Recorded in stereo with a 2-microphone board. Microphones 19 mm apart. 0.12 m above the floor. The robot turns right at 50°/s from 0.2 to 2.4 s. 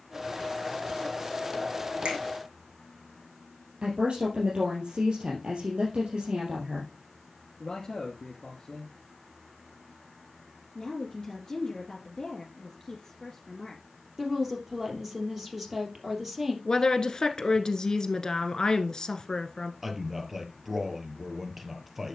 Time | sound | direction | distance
2.0 | a finger snap | 80° right | 4.5 m
3.8 | a woman speaking | 65° right (ahead or behind) | 3 m
7.6 | a man speaking | 30° left (ahead or behind) | 2 m
10.8 | a woman speaking | 25° left (ahead or behind) | 2 m
14.2 | a woman speaking | 20° right (ahead or behind) | 3 m
16.6 | a woman speaking | 35° left (ahead or behind) | 1.4 m
19.8 | a man speaking | 5° right (ahead or behind) | 2.5 m